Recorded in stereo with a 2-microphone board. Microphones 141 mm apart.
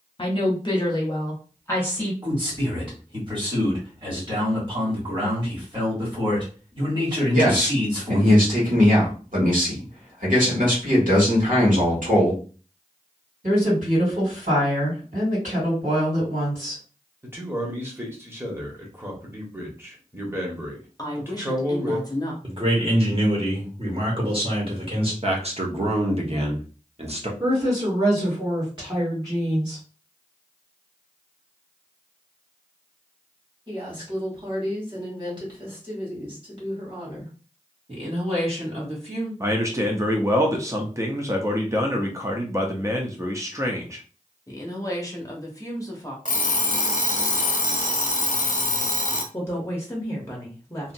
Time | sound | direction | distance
0.2 | a woman speaking | 40° left (ahead or behind) | 1.2 m
2.2 | a man speaking | 35° right (ahead or behind) | 1.7 m
7.3 | a man speaking | 70° right (ahead or behind) | 1.7 m
13.4 | a woman speaking | 65° right (ahead or behind) | 2.5 m
17.2 | a man speaking | 15° right (ahead or behind) | 0.9 m
21.0 | a woman speaking | 30° left (ahead or behind) | 0.8 m
22.4 | a man speaking | 40° right (ahead or behind) | 1.4 m
25.2 | a man speaking | 45° right (ahead or behind) | 0.8 m
27.4 | a woman speaking | 30° right (ahead or behind) | 1.4 m
33.7 | a woman speaking | 35° right (ahead or behind) | 1.6 m
37.9 | a woman speaking | 45° right (ahead or behind) | 1.5 m
39.4 | a man speaking | 20° right (ahead or behind) | 0.6 m
44.5 | a woman speaking | 25° left (ahead or behind) | 0.9 m
46.2 | an alarm clock | 70° left (ahead or behind) | 0.6 m
49.3 | a woman speaking | 20° left (ahead or behind) | 0.7 m